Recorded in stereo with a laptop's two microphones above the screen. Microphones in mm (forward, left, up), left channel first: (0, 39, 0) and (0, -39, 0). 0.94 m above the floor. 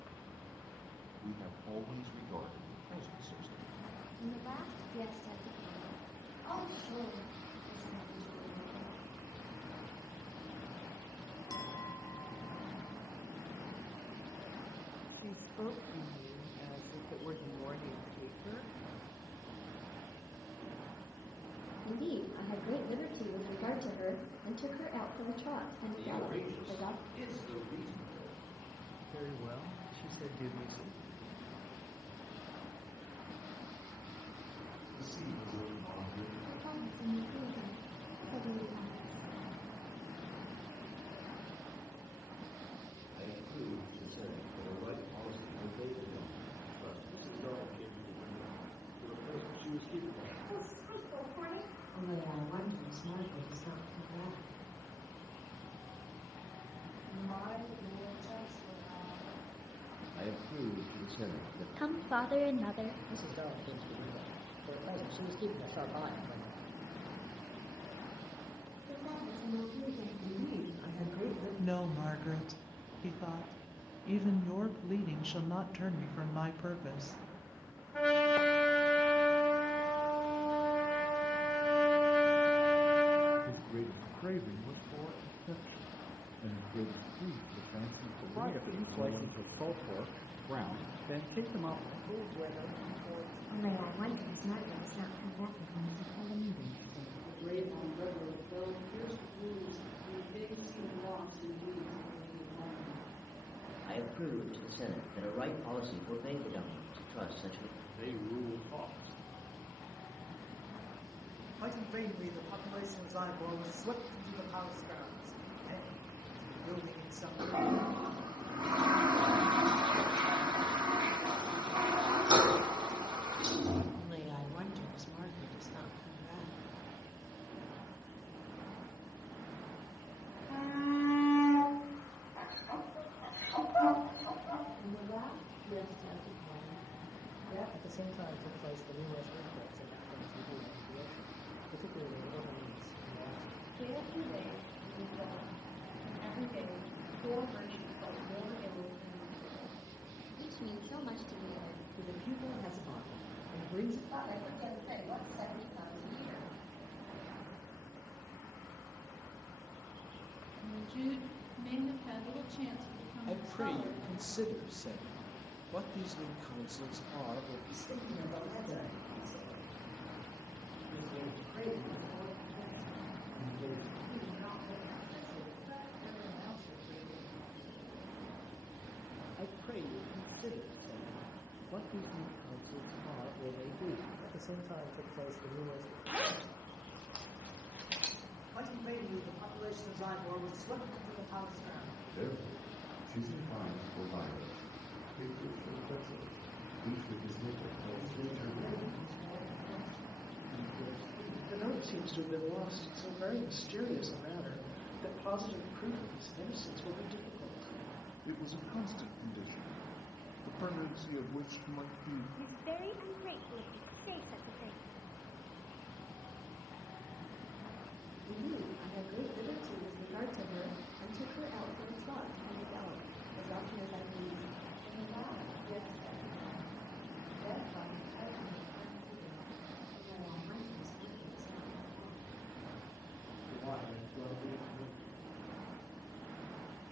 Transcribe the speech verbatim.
We have always regarded the present system. In the back? Yes, said the King. Oh, sure. She spoke to me as if it were the morning paper. Indeed, I had great liberty with regard to her, and took her out for the trot and the gallop. The doctor. It's the reasonable. Very well, she said dubiously. The sea was looking on good. I include to say that a right policy was made of them, but Missus Dark came to the window to the place that she was keeping them. Oh, spiteful, Corny. Only I wonder if Margaret does not come back. My Lord Chancellor. I approve to the Senate that... Come, father and mother. Missus Dark came to the window. For a moment, she was keeping us up high. Indeed, I had great... No, Margaret, he thought. Even your pleading shall not turn me from my purpose. His greatest craving was for affection, and his greatest grief the fancy for variety, like into salt pork, brown, then take them out cold weather before... Only I wonder if Margaret has not come back again to tell the meeting. The great umbrella fell pierced the bruise, and the days seemed lost indeed to the lady alone. I approve to the Senate that a right policy forbade the government to trust such a... They rule cause. Fighting bravely, the population of Zyborg was swept into the palace grounds, and the building itself. Only I wonder if Margaret does not come back. In the last dress at the time, that at the same time took place the numerous earthquakes in Athens, Judea, and Boeotia, particularly in Ormuz and Washington. Day after day, it was gone, and every day, poor merchants felt more ill than usual. Each means so much to the other. For the pupil has a body, and brings it back. I forget to say, what's seventy pounds a year? And when Jude may have had little chance of becoming I pray you consider, saying, what these new councils are, or speaking of the letter, he said, his great craving for affection, and his great craving not for affection, but everyone else had craving. I pray you consider, saying, what these new councils are, or may be. At the same time took place the numerous... Fighting bravely, the population of Zyborg was swept into the palace ground. Therefore, choosing fines for virus, pictures and pretzels, each with his nickel held in her hand. The note seems to have been lost in so very mysterious a manner that positive proof of his innocence will be difficult. It was a constant condition, the permanency of which might be... It is very ungrateful of you to say such a thing. Indeed, I had great liberty with regard to her, and took her out for a trot and a gallop, as often as I pleased. In the last, yes, at the time, that time as we had come to day, only I wonder if Margaret does not come back. The water is well being moved.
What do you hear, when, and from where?
1.2 s a man speaking: 65° right (ahead or behind), 0.9 m
4.2 s a woman speaking: 35° left (ahead or behind), 0.8 m
6.4 s a woman speaking: 80° left, 4.5 m
11.5 s a clink: 65° left (ahead or behind), 0.9 m
15.1 s a woman speaking: 30° left (ahead or behind), 0.5 m
21.9 s a woman speaking: 75° left (ahead or behind), 1.3 m
26.0 s a man speaking: 5° left (ahead or behind), 2 m
29.1 s a man speaking: 15° left (ahead or behind), 0.8 m
34.9 s a man speaking: 60° left (ahead or behind), 6 m
36.5 s a woman speaking: 65° right (ahead or behind), 1.3 m
43.1 s a man speaking: 75° right (ahead or behind), 5 m
47.1 s a man speaking: 20° right (ahead or behind), 2.5 m
50.5 s a woman speaking: 30° right (ahead or behind), 3.5 m
51.9 s a woman speaking: 80° left, 5.5 m
57.1 s a woman speaking: 45° left (ahead or behind), 3 m
60.1 s a man speaking: 15° right (ahead or behind), 0.7 m
61.8 s a woman speaking: 10° right (ahead or behind), 0.6 m
63.1 s a man speaking: 70° right (ahead or behind), 0.8 m
68.9 s a woman speaking: 55° right (ahead or behind), 2.5 m
70.2 s a woman speaking: 45° right (ahead or behind), 1.5 m
71.6 s a woman speaking: 5° left (ahead or behind), 0.6 m
77.9 s a trumpet: 10° left (ahead or behind), 1.6 m
83.5 s a man speaking: 25° left (ahead or behind), 0.6 m
88.3 s a man speaking: 20° right (ahead or behind), 0.5 m
91.9 s a woman speaking: 45° right (ahead or behind), 0.8 m
93.5 s a woman speaking: 30° left (ahead or behind), 0.9 m
95.6 s a woman speaking: 25° left (ahead or behind), 0.6 m
97.2 s a woman speaking: 20° left (ahead or behind), 2 m
103.8 s a man speaking: 15° left (ahead or behind), 1.7 m
107.8 s a man speaking: 25° left (ahead or behind), 1.5 m
111.6 s a man speaking: 40° right (ahead or behind), 1.1 m
117.4 s a toilet flushing: 70° right (ahead or behind), 1.5 m
123.9 s a woman speaking: centre (ahead or behind), 1.1 m
130.5 s a shout: 35° left (ahead or behind), 2 m
134.8 s a woman speaking: 70° left (ahead or behind), 6 m
137.7 s a man speaking: 45° left (ahead or behind), 0.8 m
143.8 s a woman speaking: 15° right (ahead or behind), 1.9 m
150.4 s a woman speaking: 65° left (ahead or behind), 1.1 m
152.0 s a man speaking: 5° left (ahead or behind), 1.1 m
154.1 s a woman speaking: 75° right (ahead or behind), 5.5 m
160.6 s a woman speaking: 5° right (ahead or behind), 1.7 m
163.3 s a man speaking: 5° left (ahead or behind), 1.0 m
167.7 s a man speaking: 50° left (ahead or behind), 4.5 m
170.9 s a man speaking: 30° right (ahead or behind), 3 m
174.1 s a woman speaking: 80° right, 2 m
179.4 s a man speaking: 15° left (ahead or behind), 0.5 m
184.2 s a man speaking: 40° right (ahead or behind), 0.8 m
186.1 s a zipper: 15° right (ahead or behind), 1.7 m
188.6 s a man speaking: 60° right (ahead or behind), 3 m
192.1 s a man speaking: 65° left (ahead or behind), 6 m
197.9 s a man speaking: 50° left (ahead or behind), 1.9 m
201.5 s a woman speaking: 15° left (ahead or behind), 2.0 m
208.2 s a man speaking: 60° left (ahead or behind), 0.8 m
212.4 s a woman speaking: 25° left (ahead or behind), 0.7 m
218.3 s a woman speaking: 45° right (ahead or behind), 1.7 m
224.8 s a woman speaking: 50° left (ahead or behind), 4 m
229.9 s a woman speaking: 65° right (ahead or behind), 3.5 m
233.5 s a man speaking: 30° left (ahead or behind), 1.9 m